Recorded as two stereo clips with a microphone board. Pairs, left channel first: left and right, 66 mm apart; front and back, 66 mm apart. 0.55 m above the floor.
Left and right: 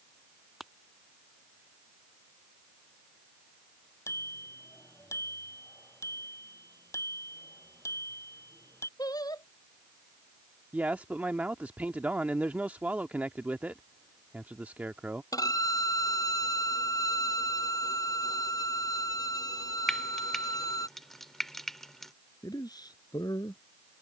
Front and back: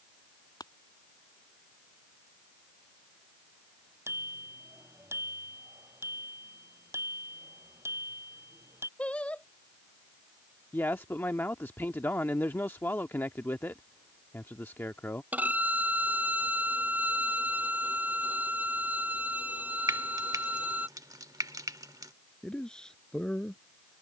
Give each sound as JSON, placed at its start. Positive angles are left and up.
{"t": 0.6, "sound": "crushing", "azimuth_deg": -5}
{"t": 4.1, "sound": "a bicycle bell", "azimuth_deg": 135}
{"t": 9.0, "sound": "singing", "azimuth_deg": 70}
{"t": 10.7, "sound": "a man speaking", "azimuth_deg": -40}
{"t": 15.3, "sound": "a violin", "azimuth_deg": 115}
{"t": 19.9, "sound": "frying", "azimuth_deg": 175}
{"t": 22.4, "sound": "a man speaking", "azimuth_deg": 80}